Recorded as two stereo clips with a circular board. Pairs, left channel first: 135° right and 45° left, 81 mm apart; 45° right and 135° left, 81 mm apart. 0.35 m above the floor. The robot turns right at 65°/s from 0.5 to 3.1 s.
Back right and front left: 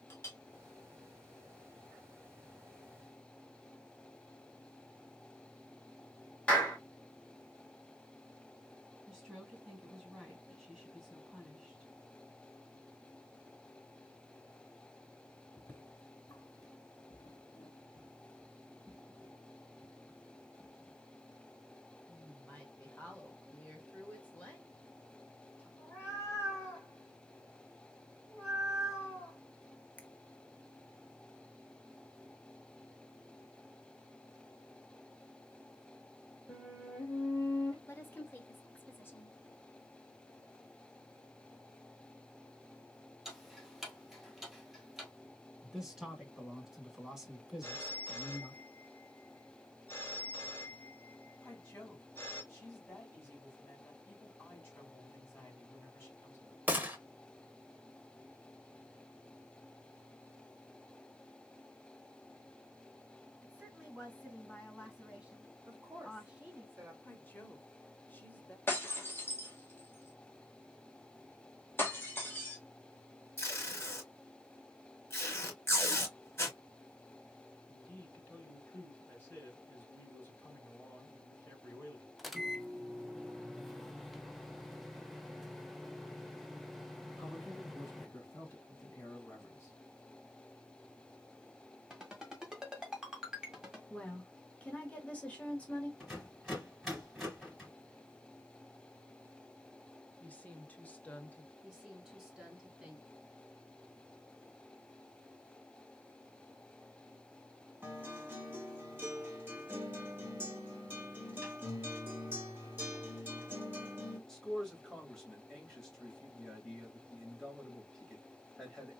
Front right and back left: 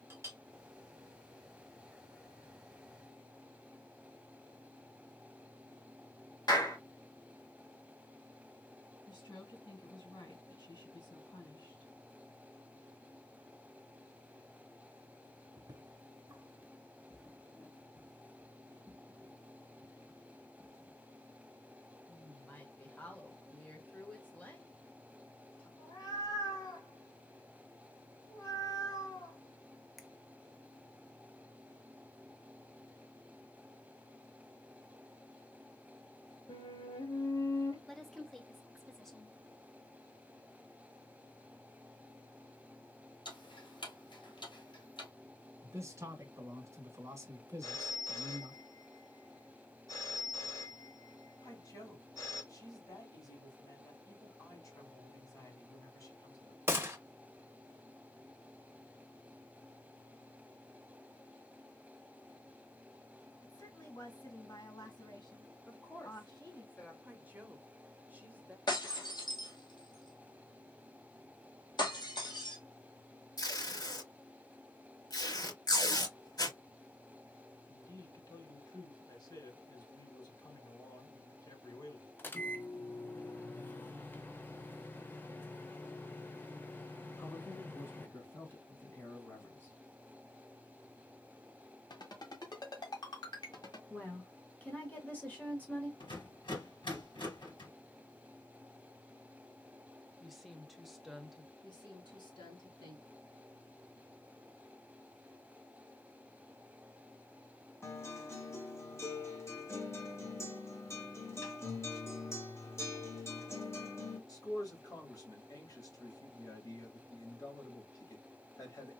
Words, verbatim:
Estrelle could think it was right that she should be so punished. It might be hollow near through its length. Let us complete this exposition. This topic belongs to the philosophy of physics, and I'm not. By Jove, she's that easy with men that even I tremble with anxiety whenever she comes in. It certainly was sitting by a laceration. Of course. Ah, she said, by Jove, she's that. I said it because he was coming along every way. However, the horsemaker felt it with an air of reverence. Well, can I get this assurance money? You seem too stunned. You seem too stunned to think. Scores of congressmen anxious to refute the idea that the indomitable Pickett had had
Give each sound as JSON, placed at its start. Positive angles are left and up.
{"t": 0.1, "sound": "a clink", "azimuth_deg": 180, "distance_m": 1.3}
{"t": 6.5, "sound": "a clap", "azimuth_deg": -60, "distance_m": 2.0}
{"t": 9.1, "sound": "a woman speaking", "azimuth_deg": -45, "distance_m": 3.0}
{"t": 15.6, "sound": "footsteps", "azimuth_deg": 160, "distance_m": 0.9}
{"t": 22.1, "sound": "a woman speaking", "azimuth_deg": -90, "distance_m": 1.2}
{"t": 25.8, "sound": "a cat meowing", "azimuth_deg": -80, "distance_m": 2.5}
{"t": 30.0, "sound": "a finger snap", "azimuth_deg": -130, "distance_m": 0.6}
{"t": 36.5, "sound": "a flute", "azimuth_deg": -50, "distance_m": 2.5}
{"t": 37.9, "sound": "a woman speaking", "azimuth_deg": -125, "distance_m": 1.0}
{"t": 43.2, "sound": "ticking", "azimuth_deg": -40, "distance_m": 1.3}
{"t": 45.6, "sound": "a man speaking", "azimuth_deg": 125, "distance_m": 1.2}
{"t": 47.6, "sound": "a phone ringing", "azimuth_deg": -80, "distance_m": 1.4}
{"t": 51.4, "sound": "a woman speaking", "azimuth_deg": -75, "distance_m": 2.5}
{"t": 56.7, "sound": "a gunshot", "azimuth_deg": 100, "distance_m": 0.9}
{"t": 63.4, "sound": "a woman speaking", "azimuth_deg": -35, "distance_m": 2.5}
{"t": 65.7, "sound": "a woman speaking", "azimuth_deg": 10, "distance_m": 1.3}
{"t": 67.0, "sound": "a woman speaking", "azimuth_deg": -175, "distance_m": 0.9}
{"t": 68.7, "sound": "breaking glass", "azimuth_deg": -70, "distance_m": 1.4}
{"t": 73.4, "sound": "tape being pulled", "azimuth_deg": -75, "distance_m": 2.5}
{"t": 77.7, "sound": "a man speaking", "azimuth_deg": -75, "distance_m": 2.0}
{"t": 82.2, "sound": "a microwave", "azimuth_deg": -45, "distance_m": 0.6}
{"t": 87.1, "sound": "a man speaking", "azimuth_deg": -95, "distance_m": 2.0}
{"t": 91.9, "sound": "a ringtone", "azimuth_deg": -35, "distance_m": 1.5}
{"t": 93.9, "sound": "a woman speaking", "azimuth_deg": -85, "distance_m": 1.0}
{"t": 96.0, "sound": "a rattle", "azimuth_deg": -40, "distance_m": 2.5}
{"t": 100.2, "sound": "a woman speaking", "azimuth_deg": -140, "distance_m": 0.8}
{"t": 101.6, "sound": "a woman speaking", "azimuth_deg": -35, "distance_m": 2.5}
{"t": 107.8, "sound": "a guitar", "azimuth_deg": -10, "distance_m": 1.4}
{"t": 114.3, "sound": "a man speaking", "azimuth_deg": -55, "distance_m": 1.9}